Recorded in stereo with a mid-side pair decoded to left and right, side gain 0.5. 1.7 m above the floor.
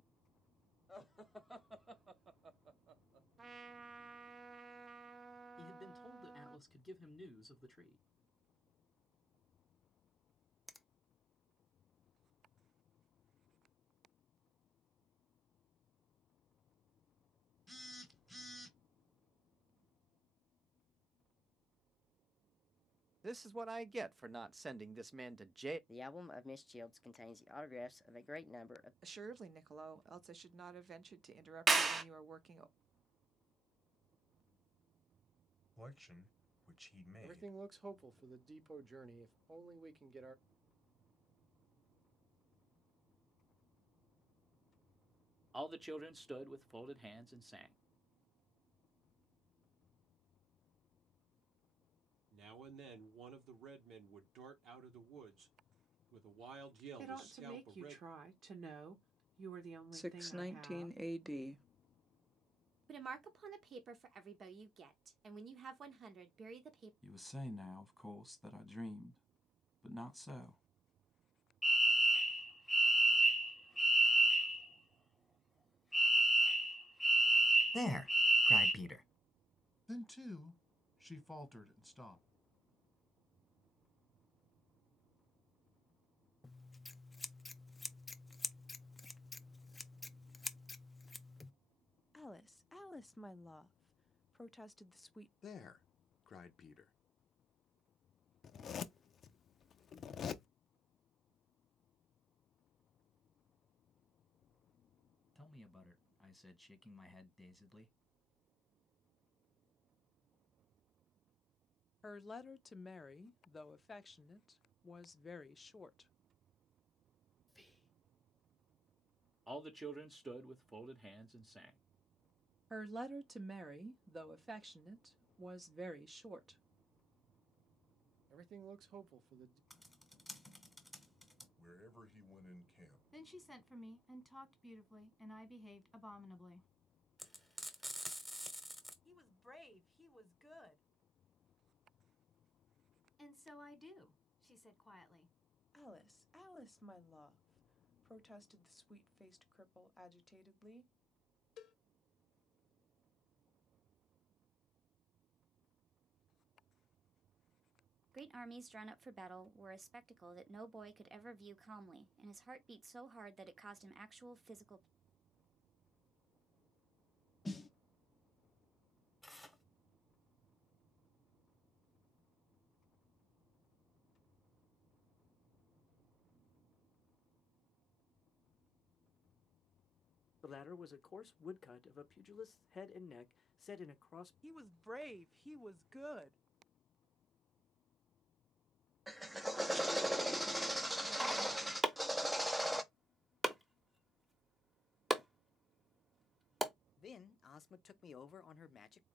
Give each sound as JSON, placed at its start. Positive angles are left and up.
{"t": 0.9, "sound": "laughter", "azimuth_deg": 10, "distance_m": 1.1}
{"t": 3.4, "sound": "a trumpet", "azimuth_deg": -25, "distance_m": 0.6}
{"t": 5.6, "sound": "a man speaking", "azimuth_deg": 10, "distance_m": 1.2}
{"t": 10.7, "sound": "a finger snap", "azimuth_deg": 5, "distance_m": 0.6}
{"t": 17.7, "sound": "a phone buzzing", "azimuth_deg": 0, "distance_m": 1.3}
{"t": 23.2, "sound": "a man speaking", "azimuth_deg": -20, "distance_m": 0.5}
{"t": 25.9, "sound": "a man speaking", "azimuth_deg": 15, "distance_m": 0.6}
{"t": 29.0, "sound": "a woman speaking", "azimuth_deg": -40, "distance_m": 0.7}
{"t": 31.7, "sound": "a clap", "azimuth_deg": -35, "distance_m": 0.8}
{"t": 35.8, "sound": "a man speaking", "azimuth_deg": 0, "distance_m": 1.2}
{"t": 37.2, "sound": "a man speaking", "azimuth_deg": -25, "distance_m": 0.9}
{"t": 45.5, "sound": "a man speaking", "azimuth_deg": -10, "distance_m": 0.9}
{"t": 52.3, "sound": "a man speaking", "azimuth_deg": -65, "distance_m": 0.9}
{"t": 57.0, "sound": "a woman speaking", "azimuth_deg": -55, "distance_m": 0.9}
{"t": 59.9, "sound": "a woman speaking", "azimuth_deg": -5, "distance_m": 0.7}
{"t": 62.9, "sound": "a woman speaking", "azimuth_deg": -45, "distance_m": 0.8}
{"t": 67.0, "sound": "a man speaking", "azimuth_deg": 5, "distance_m": 1.4}
{"t": 71.6, "sound": "a fire alarm", "azimuth_deg": 10, "distance_m": 1.1}
{"t": 77.7, "sound": "a man speaking", "azimuth_deg": 5, "distance_m": 1.3}
{"t": 79.9, "sound": "a man speaking", "azimuth_deg": 5, "distance_m": 1.4}
{"t": 86.4, "sound": "scissors", "azimuth_deg": 20, "distance_m": 0.5}
{"t": 92.1, "sound": "a woman speaking", "azimuth_deg": 10, "distance_m": 0.5}
{"t": 95.4, "sound": "a man speaking", "azimuth_deg": 40, "distance_m": 0.6}
{"t": 98.4, "sound": "a zipper", "azimuth_deg": 50, "distance_m": 0.5}
{"t": 105.3, "sound": "a man speaking", "azimuth_deg": 0, "distance_m": 1.4}
{"t": 112.0, "sound": "a woman speaking", "azimuth_deg": 25, "distance_m": 0.6}
{"t": 117.5, "sound": "whispering", "azimuth_deg": 5, "distance_m": 1.1}
{"t": 119.5, "sound": "a man speaking", "azimuth_deg": -20, "distance_m": 1.0}
{"t": 122.7, "sound": "a woman speaking", "azimuth_deg": -25, "distance_m": 0.8}
{"t": 128.3, "sound": "a man speaking", "azimuth_deg": -60, "distance_m": 0.7}
{"t": 129.7, "sound": "typing on a keyboard", "azimuth_deg": 5, "distance_m": 1.3}
{"t": 131.6, "sound": "a man speaking", "azimuth_deg": -5, "distance_m": 1.3}
{"t": 133.1, "sound": "a woman speaking", "azimuth_deg": 5, "distance_m": 1.4}
{"t": 137.2, "sound": "frying", "azimuth_deg": -5, "distance_m": 1.2}
{"t": 139.1, "sound": "a woman speaking", "azimuth_deg": 5, "distance_m": 1.3}
{"t": 143.2, "sound": "a woman speaking", "azimuth_deg": 10, "distance_m": 1.3}
{"t": 145.7, "sound": "a woman speaking", "azimuth_deg": 10, "distance_m": 1.0}
{"t": 151.6, "sound": "a cowbell", "azimuth_deg": 60, "distance_m": 0.8}
{"t": 158.1, "sound": "a woman speaking", "azimuth_deg": -30, "distance_m": 0.9}
{"t": 167.4, "sound": "a snare drum", "azimuth_deg": 20, "distance_m": 0.6}
{"t": 169.2, "sound": "tearing paper", "azimuth_deg": 5, "distance_m": 1.2}
{"t": 180.4, "sound": "a man speaking", "azimuth_deg": 40, "distance_m": 0.7}
{"t": 184.4, "sound": "a woman speaking", "azimuth_deg": -5, "distance_m": 0.5}
{"t": 189.1, "sound": "a drill", "azimuth_deg": -10, "distance_m": 0.7}
{"t": 191.8, "sound": "chopping", "azimuth_deg": -15, "distance_m": 1.0}
{"t": 197.0, "sound": "a man speaking", "azimuth_deg": 45, "distance_m": 0.6}